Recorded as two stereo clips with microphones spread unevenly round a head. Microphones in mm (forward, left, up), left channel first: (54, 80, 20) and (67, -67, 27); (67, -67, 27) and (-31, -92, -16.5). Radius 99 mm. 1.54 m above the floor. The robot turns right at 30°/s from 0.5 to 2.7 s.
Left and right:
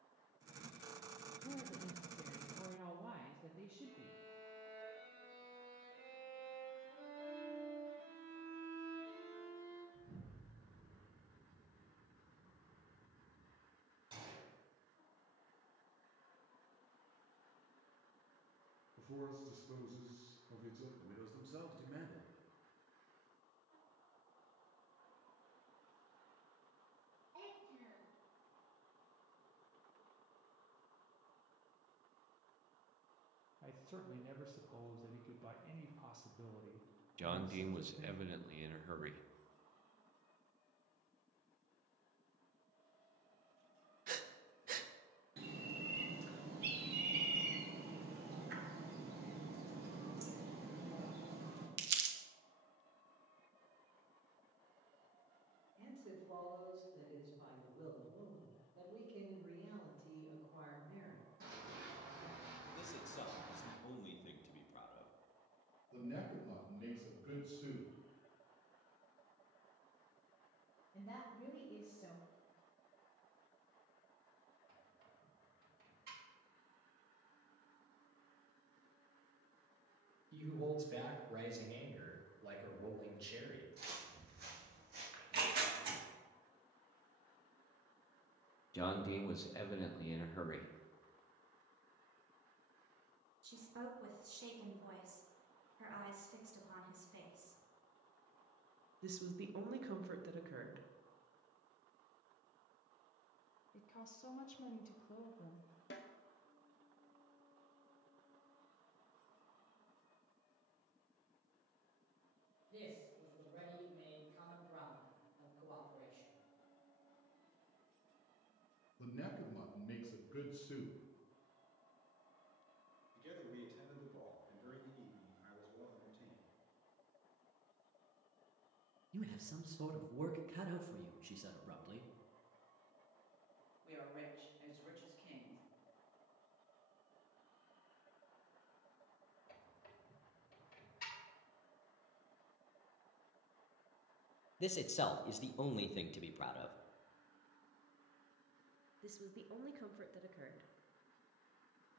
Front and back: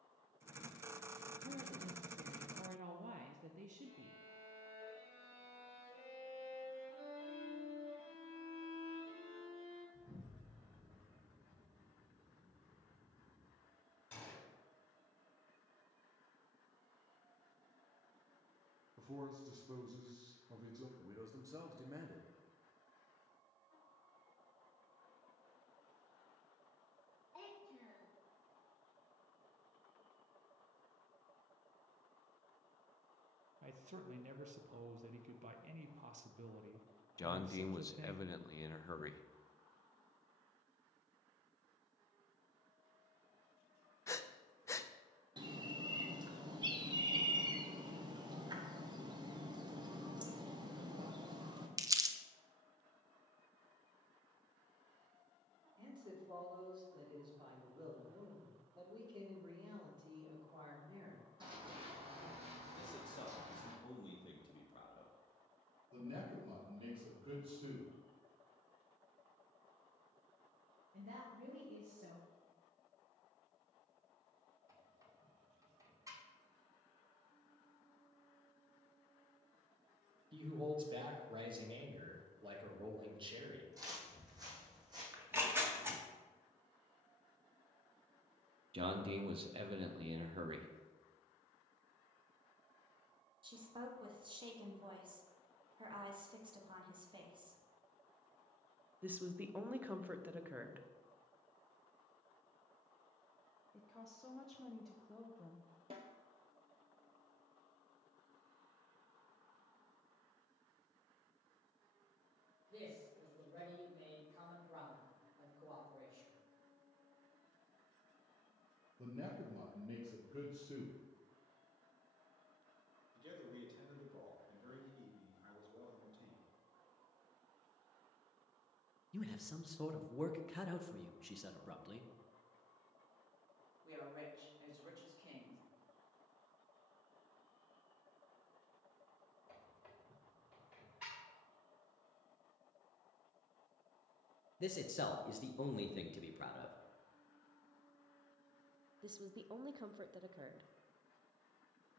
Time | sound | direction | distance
1.4 | a woman speaking | 160° left | 0.6 m
3.8 | a violin | 140° right | 3.5 m
9.9 | an explosion | 115° right | 3.5 m
14.1 | a gunshot | 40° right | 1.8 m
19.0 | a man speaking | 110° right | 1.0 m
21.0 | a man speaking | 100° right | 0.9 m
27.3 | a child speaking | 60° right | 1.5 m
33.6 | a man speaking | 150° right | 0.7 m
37.2 | a man speaking | 50° right | 0.6 m
44.1 | breathing | 55° right | 0.6 m
45.4 | a bird | 120° right | 1.3 m
51.8 | crumpling | 100° right | 0.8 m
55.8 | a man speaking | 115° right | 3 m
61.4 | running footsteps | 115° right | 3 m
62.7 | a man speaking | 60° left | 1.1 m
65.9 | a man speaking | 125° right | 3.5 m
70.9 | a woman speaking | 165° left | 1.3 m
74.7 | a squeak | 95° right | 2.0 m
80.3 | a man speaking | 125° right | 2 m
83.7 | footsteps | 100° right | 3.5 m
85.1 | tearing paper | 90° right | 1.9 m
88.7 | a man speaking | 165° left | 0.6 m
93.4 | a woman speaking | 120° right | 1.9 m
99.0 | a woman speaking | 95° right | 0.9 m
103.7 | a woman speaking | 80° left | 0.6 m
105.9 | a snare drum | 125° left | 0.6 m
112.7 | a man speaking | 105° right | 3.5 m
119.0 | a man speaking | 125° left | 0.9 m
123.2 | a man speaking | 120° right | 2.5 m
129.1 | a man speaking | 65° right | 0.8 m
133.8 | a woman speaking | 110° right | 3.5 m
139.5 | a squeak | 95° left | 1.5 m
144.6 | a man speaking | 55° left | 0.6 m
149.0 | a woman speaking | 120° right | 0.6 m